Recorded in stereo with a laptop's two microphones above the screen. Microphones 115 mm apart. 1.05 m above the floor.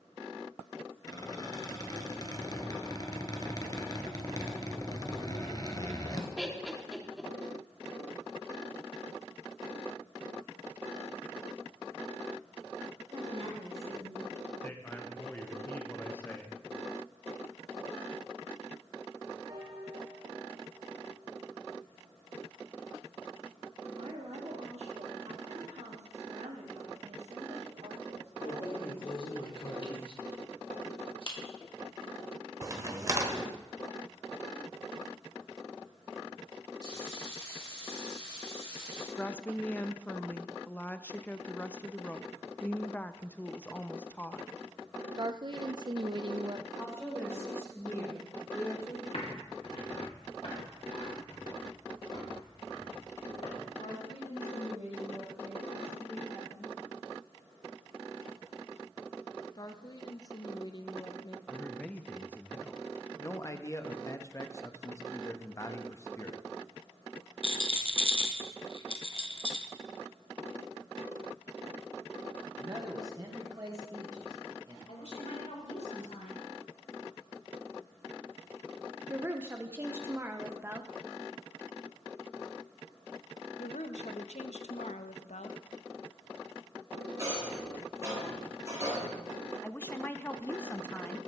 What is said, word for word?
Grasping the end firmly, the lad shook out the rest of the rope, leaning back until it was almost taut. Darkly insinuating what after this is weird. Weird thinking. Darkly insinuating what may possibly happen. Darkly insinuating what may possibly happen. Many things in hell. No idea of abstract substance either in body or spirit. Your room shall be changed tomorrow, Isabel. Your room shall be changed tomorrow, Isabel. I wish I might help you sometime.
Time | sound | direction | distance
1.1 | a squeak | 35° left (ahead or behind) | 1.6 m
6.4 | laughter | 5° right (ahead or behind) | 2.5 m
13.1 | a woman speaking | 70° right (ahead or behind) | 5 m
14.6 | a man speaking | 20° left (ahead or behind) | 0.8 m
19.5 | a piano | 40° right (ahead or behind) | 1.4 m
23.8 | a woman speaking | 70° right (ahead or behind) | 1.8 m
28.4 | keys jangling | 50° left (ahead or behind) | 1.7 m
32.6 | a crack | 30° right (ahead or behind) | 1.0 m
36.8 | frying | 40° left (ahead or behind) | 5 m
39.1 | a woman speaking | 15° left (ahead or behind) | 0.6 m
45.2 | a woman speaking | 40° right (ahead or behind) | 0.6 m
46.8 | a woman speaking | 20° left (ahead or behind) | 3.5 m
49.1 | typing on a keyboard | 60° left (ahead or behind) | 2 m
53.8 | a woman speaking | 85° left | 5.5 m
59.5 | a woman speaking | 35° left (ahead or behind) | 0.7 m
61.5 | a man speaking | 10° left (ahead or behind) | 0.5 m
63.2 | a man speaking | 30° left (ahead or behind) | 0.9 m
67.4 | a rattle | 50° left (ahead or behind) | 0.8 m
72.6 | a man speaking | 30° right (ahead or behind) | 1.3 m
74.9 | a woman speaking | 75° left (ahead or behind) | 3.5 m
79.1 | a woman speaking | 20° right (ahead or behind) | 0.8 m
83.6 | a woman speaking | 80° left | 0.8 m
87.2 | a rattle | 25° right (ahead or behind) | 5 m
89.6 | a woman speaking | 20° left (ahead or behind) | 0.6 m